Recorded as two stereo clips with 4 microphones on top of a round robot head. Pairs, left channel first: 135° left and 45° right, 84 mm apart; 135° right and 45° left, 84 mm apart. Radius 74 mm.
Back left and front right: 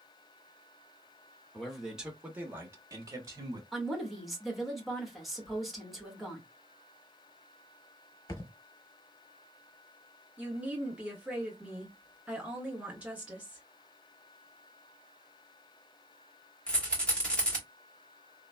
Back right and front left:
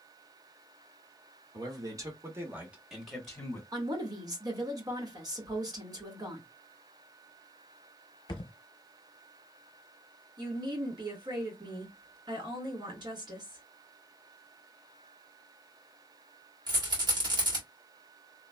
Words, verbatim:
However, they took what they liked and kept him with them. On one of these, the village Boniface supposed him to have gone. You needn't be afraid of me. I only want justice.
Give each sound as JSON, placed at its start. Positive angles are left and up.
{"t": 1.5, "sound": "a man speaking", "azimuth_deg": 45, "distance_m": 1.3}
{"t": 3.7, "sound": "a woman speaking", "azimuth_deg": 45, "distance_m": 1.4}
{"t": 8.3, "sound": "a thud", "azimuth_deg": -175, "distance_m": 0.9}
{"t": 10.4, "sound": "a woman speaking", "azimuth_deg": 30, "distance_m": 1.7}
{"t": 16.7, "sound": "a rattle", "azimuth_deg": 55, "distance_m": 2.0}